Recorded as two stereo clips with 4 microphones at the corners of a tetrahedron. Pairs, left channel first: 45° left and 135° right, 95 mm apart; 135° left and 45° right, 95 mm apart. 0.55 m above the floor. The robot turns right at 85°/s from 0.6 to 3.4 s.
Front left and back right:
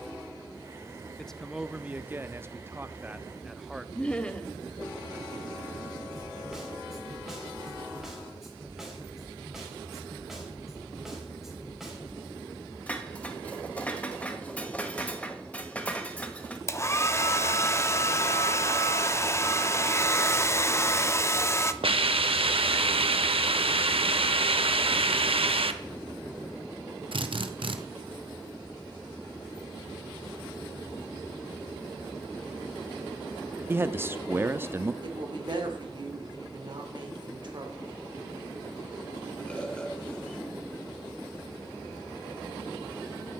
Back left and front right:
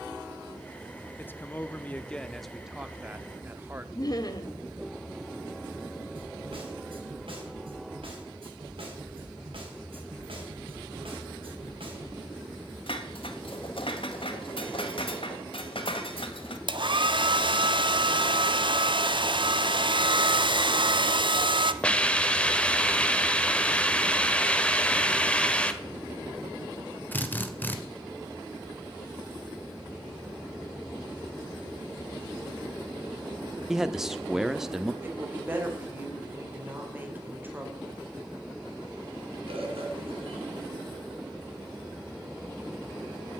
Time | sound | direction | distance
1.2 | a man speaking | 115° left | 0.6 m
4.0 | laughter | 120° left | 1.1 m
6.2 | a snare drum | 50° right | 3.5 m
12.9 | dishes clattering | 120° left | 1.4 m
16.7 | a hair dryer | 15° right | 0.7 m
21.8 | a hiss | 150° right | 0.9 m
27.1 | a drill | 155° right | 1.0 m
33.7 | a man speaking | 125° right | 0.6 m
35.0 | a woman speaking | 110° right | 2.5 m
39.5 | a bird | 35° right | 2.5 m